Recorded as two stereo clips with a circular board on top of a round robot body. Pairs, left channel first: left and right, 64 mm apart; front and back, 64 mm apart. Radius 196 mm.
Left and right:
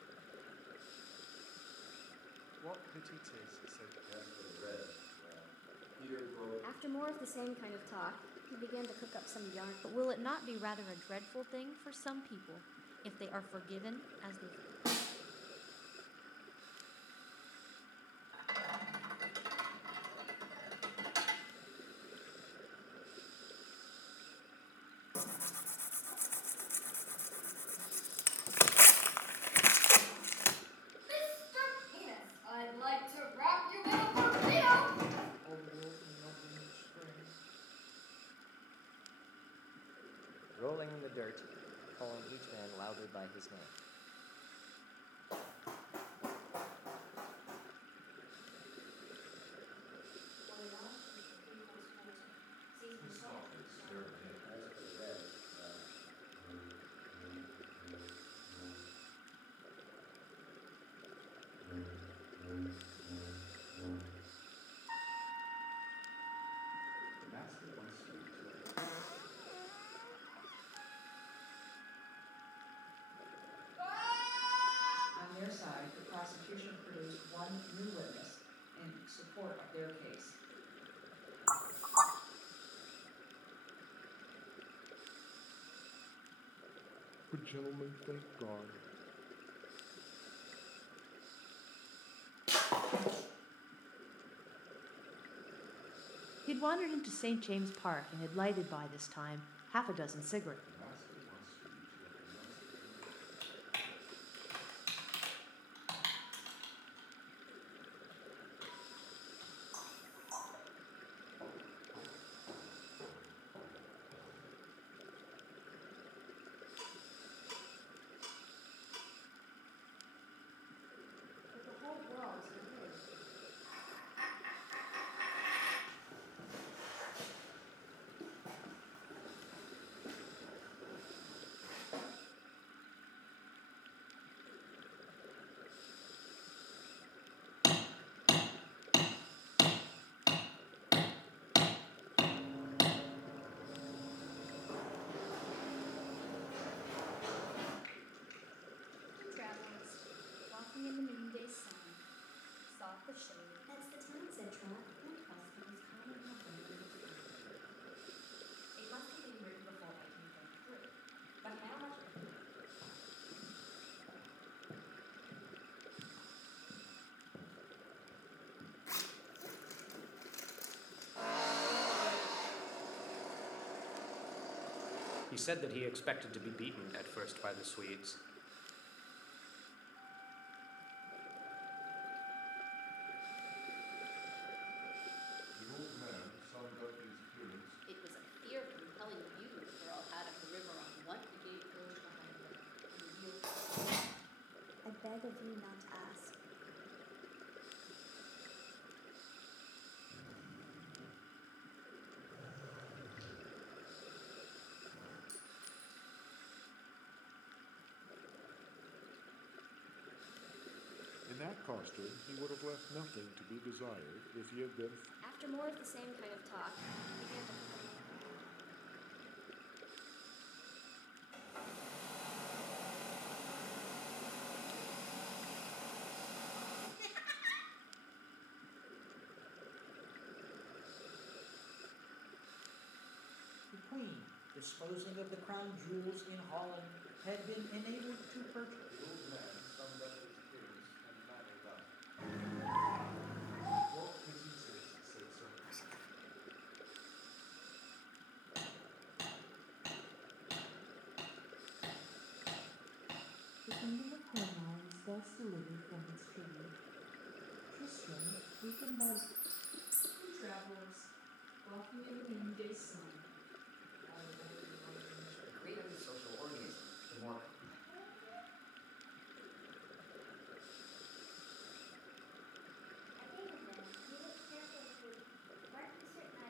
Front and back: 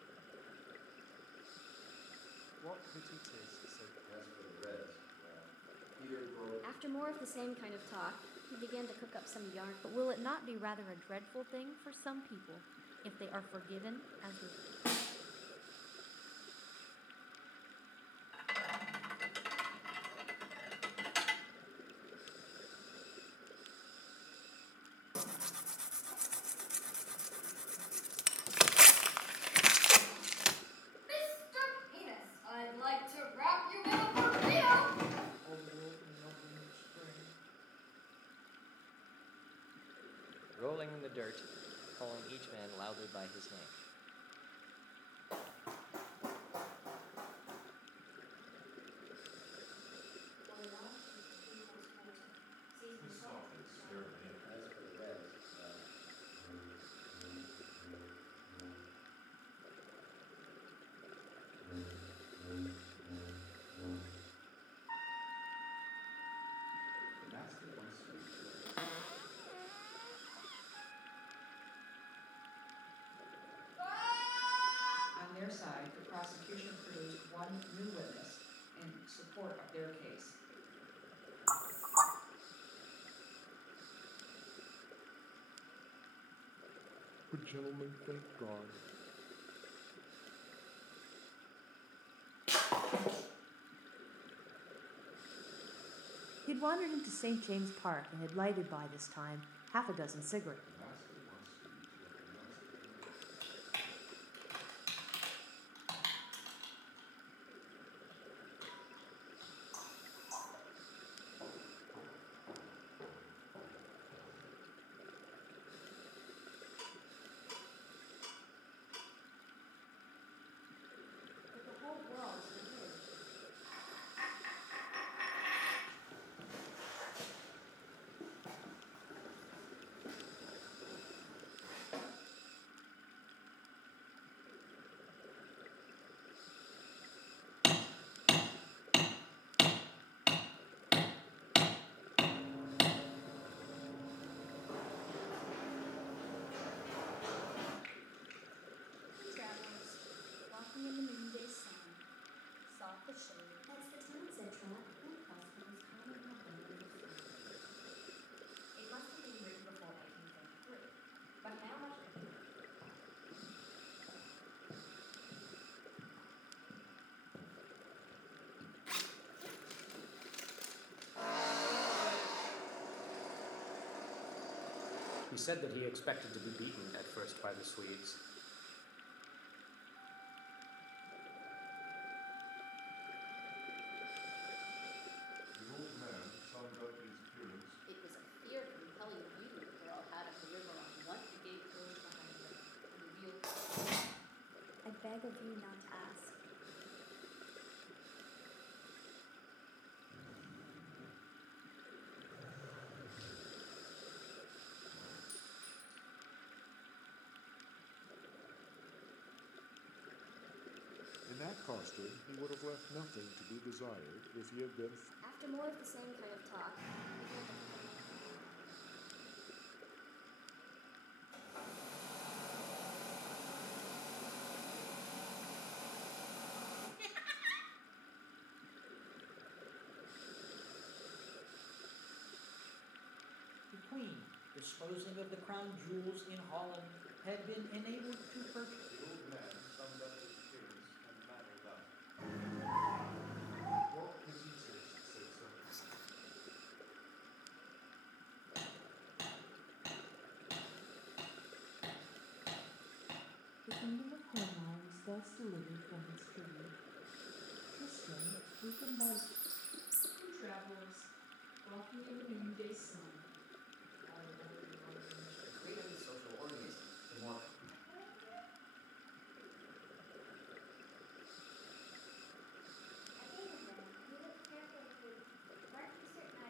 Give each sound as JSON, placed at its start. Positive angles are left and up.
{"t": 2.6, "sound": "a man speaking", "azimuth_deg": -10, "distance_m": 0.9}
{"t": 4.0, "sound": "a man speaking", "azimuth_deg": -70, "distance_m": 6.5}
{"t": 6.6, "sound": "a woman speaking", "azimuth_deg": 105, "distance_m": 0.9}
{"t": 9.8, "sound": "a woman speaking", "azimuth_deg": 165, "distance_m": 0.6}
{"t": 14.8, "sound": "a snare drum", "azimuth_deg": -60, "distance_m": 0.9}
{"t": 18.3, "sound": "a rattle", "azimuth_deg": -85, "distance_m": 0.7}
{"t": 25.1, "sound": "tearing paper", "azimuth_deg": 110, "distance_m": 0.7}
{"t": 31.1, "sound": "a shout", "azimuth_deg": -95, "distance_m": 4.0}
{"t": 33.8, "sound": "a rattle", "azimuth_deg": -70, "distance_m": 2.0}
{"t": 35.4, "sound": "a woman speaking", "azimuth_deg": -135, "distance_m": 2.5}
{"t": 40.6, "sound": "a man speaking", "azimuth_deg": 80, "distance_m": 0.8}
{"t": 45.3, "sound": "running footsteps", "azimuth_deg": 95, "distance_m": 1.2}
{"t": 50.5, "sound": "a woman speaking", "azimuth_deg": -45, "distance_m": 6.0}
{"t": 53.0, "sound": "a man speaking", "azimuth_deg": -80, "distance_m": 4.5}
{"t": 54.5, "sound": "a man speaking", "azimuth_deg": -35, "distance_m": 4.5}
{"t": 56.4, "sound": "a whoosh", "azimuth_deg": -10, "distance_m": 1.1}
{"t": 61.6, "sound": "a whoosh", "azimuth_deg": -50, "distance_m": 5.5}
{"t": 64.9, "sound": "a trumpet", "azimuth_deg": -40, "distance_m": 1.2}
{"t": 67.2, "sound": "a man speaking", "azimuth_deg": -130, "distance_m": 1.6}
{"t": 68.7, "sound": "a cupboard door", "azimuth_deg": 65, "distance_m": 0.5}
{"t": 70.7, "sound": "a trumpet", "azimuth_deg": -60, "distance_m": 2.5}
{"t": 73.8, "sound": "a shout", "azimuth_deg": -60, "distance_m": 6.5}
{"t": 75.2, "sound": "a woman speaking", "azimuth_deg": -80, "distance_m": 2.5}
{"t": 81.5, "sound": "knocking", "azimuth_deg": -165, "distance_m": 0.8}
{"t": 87.3, "sound": "a man speaking", "azimuth_deg": 140, "distance_m": 0.7}
{"t": 92.5, "sound": "breaking glass", "azimuth_deg": -65, "distance_m": 1.0}
{"t": 96.5, "sound": "a woman speaking", "azimuth_deg": 160, "distance_m": 0.7}
{"t": 100.7, "sound": "a man speaking", "azimuth_deg": -100, "distance_m": 3.0}
{"t": 103.0, "sound": "typing on a keyboard", "azimuth_deg": -135, "distance_m": 1.5}
{"t": 109.7, "sound": "knocking", "azimuth_deg": -35, "distance_m": 2.0}
{"t": 111.4, "sound": "footsteps", "azimuth_deg": -55, "distance_m": 6.0}
{"t": 116.8, "sound": "ticking", "azimuth_deg": -50, "distance_m": 6.5}
{"t": 121.5, "sound": "a woman speaking", "azimuth_deg": -105, "distance_m": 2.5}
{"t": 123.7, "sound": "a dropped coin", "azimuth_deg": -105, "distance_m": 3.5}
{"t": 125.9, "sound": "footsteps", "azimuth_deg": -65, "distance_m": 1.9}
{"t": 131.9, "sound": "a snare drum", "azimuth_deg": -85, "distance_m": 2.0}
{"t": 137.6, "sound": "hammering", "azimuth_deg": 80, "distance_m": 1.6}
{"t": 142.3, "sound": "running footsteps", "azimuth_deg": -60, "distance_m": 2.0}
{"t": 147.8, "sound": "frying", "azimuth_deg": 95, "distance_m": 0.8}
{"t": 149.2, "sound": "a woman speaking", "azimuth_deg": -140, "distance_m": 1.7}
{"t": 153.7, "sound": "a woman speaking", "azimuth_deg": -135, "distance_m": 4.0}
{"t": 155.0, "sound": "a woman speaking", "azimuth_deg": -125, "distance_m": 2.5}
{"t": 158.8, "sound": "a woman speaking", "azimuth_deg": -120, "distance_m": 4.5}
{"t": 162.2, "sound": "footsteps", "azimuth_deg": -90, "distance_m": 2.5}
{"t": 168.9, "sound": "a zipper", "azimuth_deg": 80, "distance_m": 1.3}
{"t": 171.2, "sound": "a drill", "azimuth_deg": -40, "distance_m": 3.0}
{"t": 175.3, "sound": "a man speaking", "azimuth_deg": 5, "distance_m": 0.9}
{"t": 180.0, "sound": "a flute", "azimuth_deg": -45, "distance_m": 1.1}
{"t": 185.5, "sound": "a man speaking", "azimuth_deg": -70, "distance_m": 6.0}
{"t": 187.9, "sound": "a woman speaking", "azimuth_deg": 10, "distance_m": 1.8}
{"t": 191.3, "sound": "a woman speaking", "azimuth_deg": -85, "distance_m": 2.5}
{"t": 193.4, "sound": "writing", "azimuth_deg": -95, "distance_m": 2.0}
{"t": 194.8, "sound": "a woman speaking", "azimuth_deg": -60, "distance_m": 1.2}
{"t": 200.1, "sound": "a zipper", "azimuth_deg": -75, "distance_m": 2.0}
{"t": 205.3, "sound": "a clink", "azimuth_deg": -50, "distance_m": 2.0}
{"t": 211.3, "sound": "a man speaking", "azimuth_deg": -30, "distance_m": 0.6}
{"t": 215.2, "sound": "a woman speaking", "azimuth_deg": -175, "distance_m": 1.2}
{"t": 216.8, "sound": "knocking", "azimuth_deg": -85, "distance_m": 6.5}
{"t": 221.3, "sound": "a hair dryer", "azimuth_deg": 10, "distance_m": 1.8}
{"t": 227.0, "sound": "laughter", "azimuth_deg": 120, "distance_m": 1.2}
{"t": 233.7, "sound": "a man speaking", "azimuth_deg": -125, "distance_m": 1.5}
{"t": 238.9, "sound": "a man speaking", "azimuth_deg": -100, "distance_m": 2.5}
{"t": 242.2, "sound": "a scream", "azimuth_deg": -150, "distance_m": 3.0}
{"t": 243.9, "sound": "a man speaking", "azimuth_deg": -65, "distance_m": 3.5}
{"t": 245.6, "sound": "whispering", "azimuth_deg": 10, "distance_m": 0.5}
{"t": 248.6, "sound": "hammering", "azimuth_deg": -130, "distance_m": 2.5}
{"t": 253.7, "sound": "a woman speaking", "azimuth_deg": -45, "distance_m": 1.1}
{"t": 258.2, "sound": "a bird", "azimuth_deg": -155, "distance_m": 0.5}
{"t": 260.2, "sound": "a woman speaking", "azimuth_deg": -35, "distance_m": 5.5}
{"t": 264.1, "sound": "a woman speaking", "azimuth_deg": -100, "distance_m": 4.0}
{"t": 265.5, "sound": "a man speaking", "azimuth_deg": -150, "distance_m": 3.0}
{"t": 267.6, "sound": "a squeak", "azimuth_deg": -60, "distance_m": 0.9}
{"t": 273.2, "sound": "a woman speaking", "azimuth_deg": -45, "distance_m": 3.0}